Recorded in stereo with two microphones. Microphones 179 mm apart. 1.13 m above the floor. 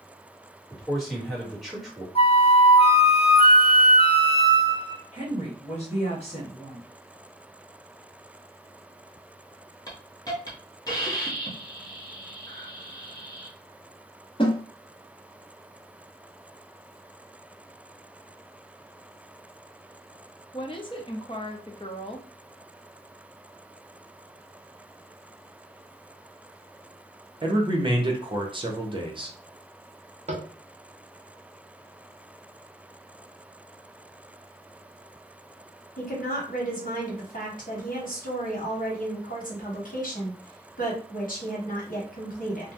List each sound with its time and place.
0.7 s a man speaking: centre (ahead or behind), 1.4 m
2.1 s a flute: 35° left (ahead or behind), 0.5 m
5.1 s a woman speaking: 35° left (ahead or behind), 1.2 m
9.9 s a hiss: 20° left (ahead or behind), 0.9 m
14.4 s a snare drum: 30° left (ahead or behind), 0.6 m
20.5 s a woman speaking: 30° left (ahead or behind), 0.5 m
27.4 s a man speaking: 30° right (ahead or behind), 0.7 m
30.3 s tapping: 40° right (ahead or behind), 0.6 m
36.0 s a woman speaking: 50° left (ahead or behind), 1.1 m